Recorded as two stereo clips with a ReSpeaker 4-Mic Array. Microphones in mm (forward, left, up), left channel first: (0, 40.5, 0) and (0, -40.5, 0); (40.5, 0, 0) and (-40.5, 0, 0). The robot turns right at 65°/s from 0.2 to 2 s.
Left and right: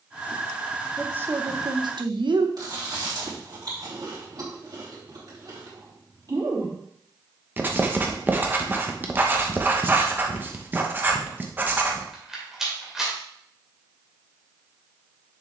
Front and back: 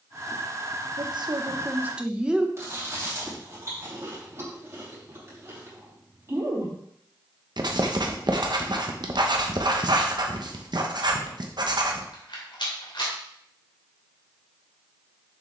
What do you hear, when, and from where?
1.0 s a woman speaking: 170° right, 1.0 m; by 2.5 s 100° right, 1.0 m
2.6 s chewing: 125° right, 3.5 m
7.6 s writing: 155° right, 1.0 m
12.1 s a rattle: 5° right, 2.5 m